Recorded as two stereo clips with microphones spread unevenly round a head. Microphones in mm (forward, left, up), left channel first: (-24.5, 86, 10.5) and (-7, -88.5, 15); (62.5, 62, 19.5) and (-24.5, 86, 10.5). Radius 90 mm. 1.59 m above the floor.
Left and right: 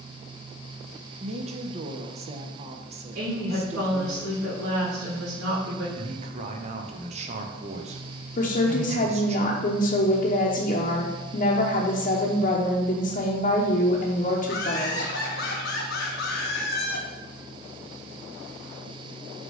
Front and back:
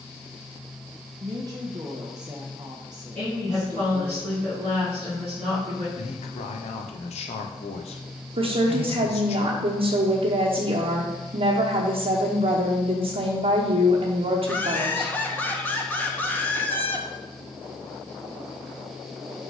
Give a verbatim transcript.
Amy had fallen asleep at last, and must not be waked. Then he cried out in a sharp voice, For certes had ye not been so wicked as ye are, never had the seven brethren been slain by you and your two brothers.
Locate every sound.
1.2 s a woman speaking: 130° right, 0.8 m
3.1 s a woman speaking: 85° right, 3 m
6.0 s a man speaking: 25° right, 0.9 m
8.4 s a woman speaking: 145° left, 0.8 m
14.5 s laughter: 55° left, 1.5 m